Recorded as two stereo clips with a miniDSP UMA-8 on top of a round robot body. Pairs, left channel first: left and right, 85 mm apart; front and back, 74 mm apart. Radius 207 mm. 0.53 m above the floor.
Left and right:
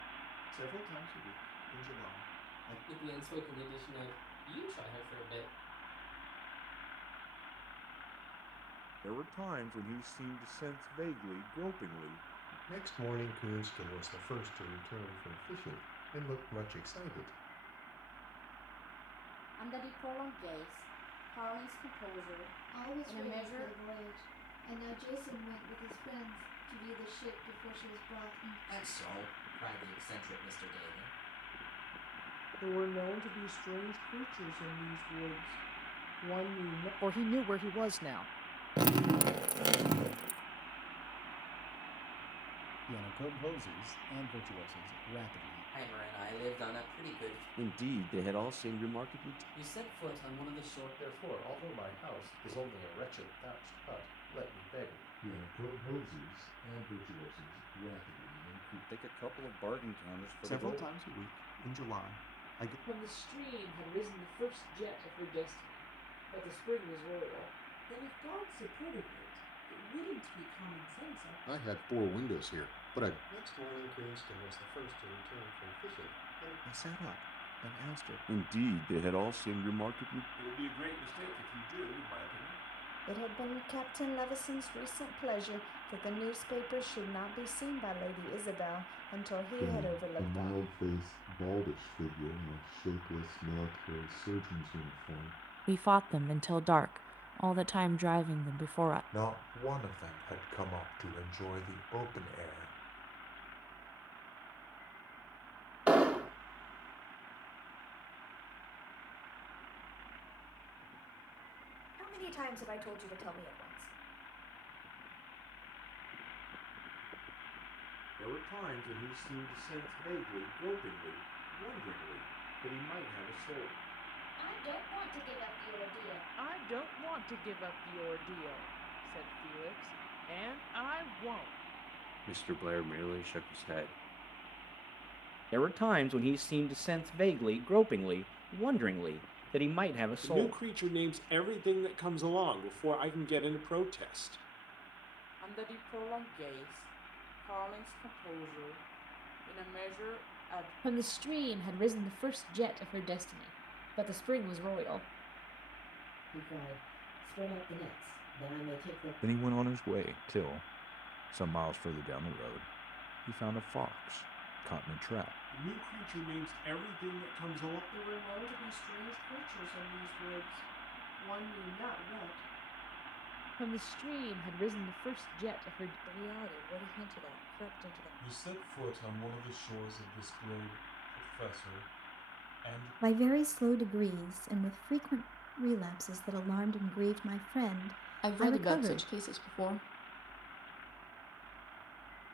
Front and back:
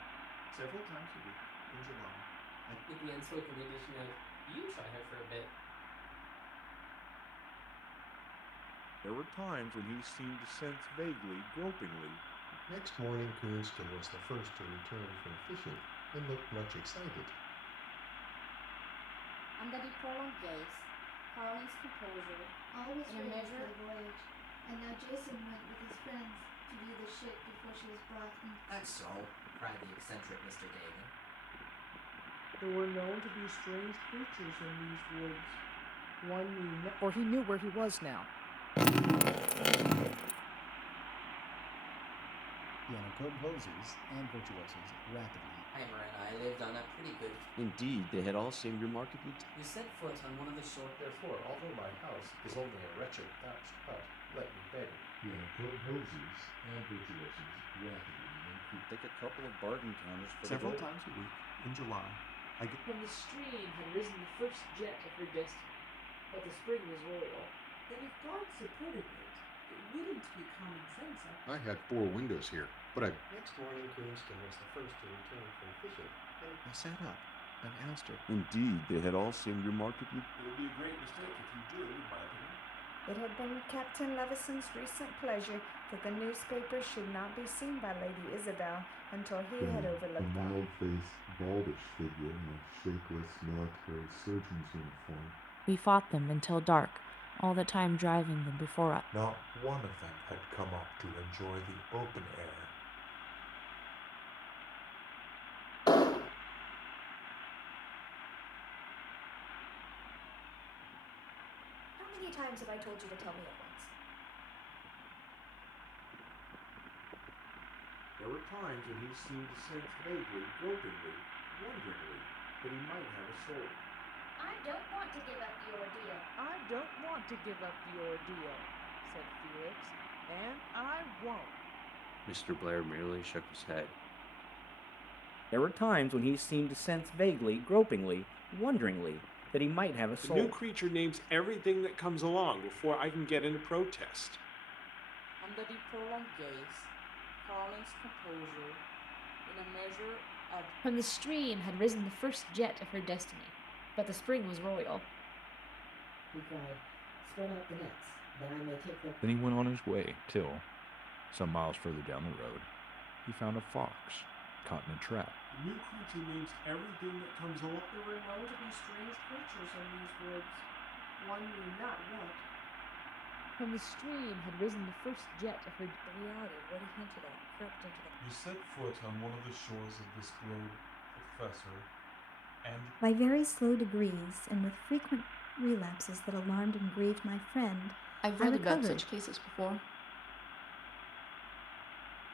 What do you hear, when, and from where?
0.5 s a man speaking: 130° left, 8.5 m
2.9 s a man speaking: 120° left, 6.5 m
9.0 s a man speaking: 90° right, 1.1 m
12.7 s a man speaking: 150° left, 3 m
19.6 s a woman speaking: 145° left, 2.5 m
22.7 s a woman speaking: 125° left, 9 m
28.7 s a man speaking: 115° left, 7 m
32.6 s a woman speaking: 105° left, 1.4 m
37.0 s a woman speaking: 145° right, 0.6 m
38.8 s dripping: 75° right, 1.2 m
42.9 s a man speaking: 30° left, 1.3 m
45.7 s a man speaking: 155° left, 5.5 m
47.6 s a man speaking: 75° right, 1.2 m
49.5 s a man speaking: 130° left, 5.5 m
51.0 s a man speaking: 140° left, 5.5 m
55.2 s a man speaking: 145° left, 4.5 m
58.9 s a man speaking: 135° left, 1.3 m
60.4 s a man speaking: 50° left, 1.6 m
62.9 s a woman speaking: 120° left, 7.5 m
67.9 s a woman speaking: 100° left, 6.5 m
71.5 s a man speaking: 75° left, 1.6 m
73.3 s a man speaking: 110° left, 4.5 m
76.7 s a man speaking: 110° right, 1.2 m
78.3 s a man speaking: 35° right, 0.8 m
80.4 s a man speaking: 155° right, 6 m
83.1 s a woman speaking: 65° left, 1.7 m
89.6 s a man speaking: 120° left, 1.7 m
95.7 s a woman speaking: 45° right, 0.6 m
99.1 s a man speaking: 140° left, 2.5 m
105.9 s an explosion: 15° right, 1.2 m
112.0 s a woman speaking: 160° left, 4 m
118.2 s a man speaking: 165° left, 5.5 m
124.4 s a woman speaking: 105° left, 7.5 m
126.4 s a woman speaking: 165° right, 0.9 m
132.3 s a man speaking: 90° right, 1.4 m
135.5 s a man speaking: 25° right, 1.1 m
140.2 s a man speaking: 80° right, 1.5 m
145.4 s a woman speaking: 160° left, 3 m
150.8 s a woman speaking: 90° right, 1.3 m
156.3 s a man speaking: 100° left, 8 m
159.2 s a man speaking: 120° right, 0.7 m
165.5 s a man speaking: 175° right, 4.5 m
167.9 s a woman speaking: 125° left, 7 m
173.6 s a woman speaking: 10° left, 0.8 m
176.1 s a woman speaking: 60° left, 1.6 m
178.2 s a man speaking: 100° left, 4.5 m
183.0 s a woman speaking: 50° right, 1.2 m
188.2 s a woman speaking: 80° left, 1.4 m